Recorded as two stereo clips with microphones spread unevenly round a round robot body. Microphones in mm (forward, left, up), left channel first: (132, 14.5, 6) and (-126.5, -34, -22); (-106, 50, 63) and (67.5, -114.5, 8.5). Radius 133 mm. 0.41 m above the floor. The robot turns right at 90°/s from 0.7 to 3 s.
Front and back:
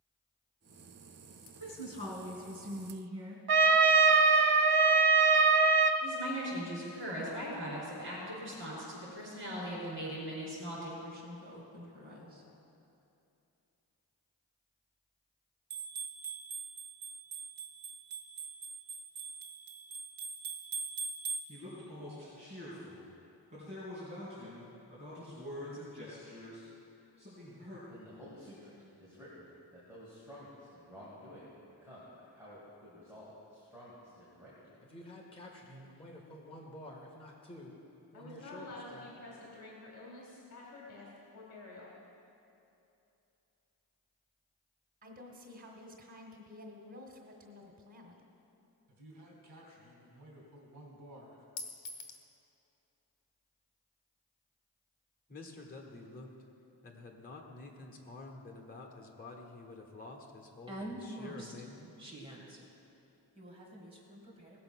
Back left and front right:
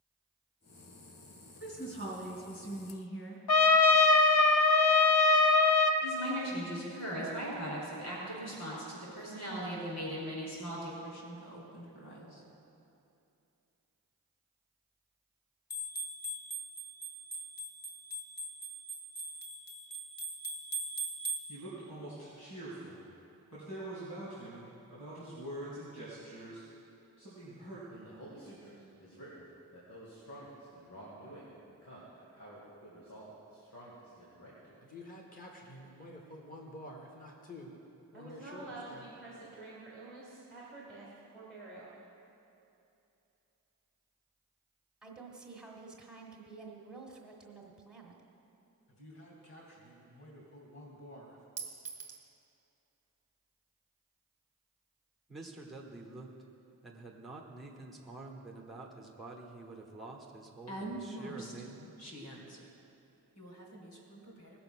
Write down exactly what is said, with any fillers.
Christmas holidays will soon be here. These minor changes occur as byproducts of active response to the personality of the maiden many small digression to open her eyes. He looked almost cheerful, but there was about him, about his words and gestures, something hurt. In the Holy Secret, it is written that those strongest in wrongdoing become, however good resolved, strongest in right doing. If you had captured him, you might have put one bar, if not two, on your shoulder. Was not allowed to be present during her illness, at her death, or burial. I don't see how his kind can be any real threat to another planet. If you had captured him, you might have put one bar. Mister Dudley looked, and had not Nathan's arm been about his body, he would have lost his hold on his share of Nathan. She answered, "You will have the news from prepared.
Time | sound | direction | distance
1.6 | a woman speaking | 35° left | 3.5 m
3.5 | a trumpet | 145° left | 0.7 m
6.0 | a woman speaking | 145° left | 5 m
11.0 | a woman speaking | 135° left | 3 m
15.7 | a bell | straight behind | 1.2 m
21.5 | a man speaking | 125° left | 3.5 m
27.9 | a man speaking | 110° left | 2.5 m
34.8 | a man speaking | 80° left | 1.0 m
38.1 | a woman speaking | 45° left | 1.9 m
45.0 | a woman speaking | 120° right | 1.7 m
48.9 | a man speaking | 170° left | 2.5 m
51.6 | a clink | 25° left | 1.2 m
55.3 | a man speaking | 20° left | 1.2 m
60.7 | a woman speaking | 125° left | 2 m
63.4 | a woman speaking | 125° left | 2.5 m